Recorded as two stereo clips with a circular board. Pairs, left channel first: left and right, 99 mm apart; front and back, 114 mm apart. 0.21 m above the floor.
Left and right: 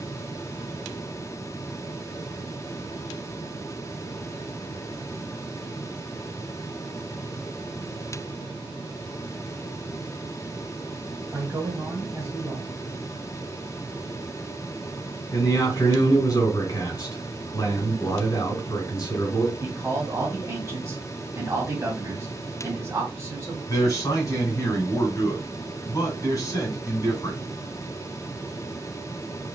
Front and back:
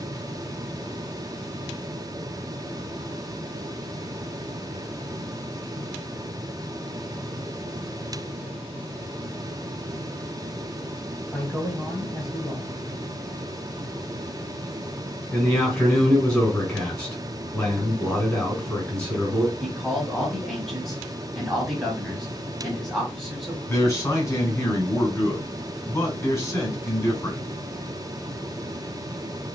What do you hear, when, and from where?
11.3 s a man speaking: 90° right, 1.0 m
15.3 s a man speaking: 70° left, 2.0 m
19.6 s a man speaking: 85° right, 1.1 m
23.7 s a man speaking: 55° left, 1.8 m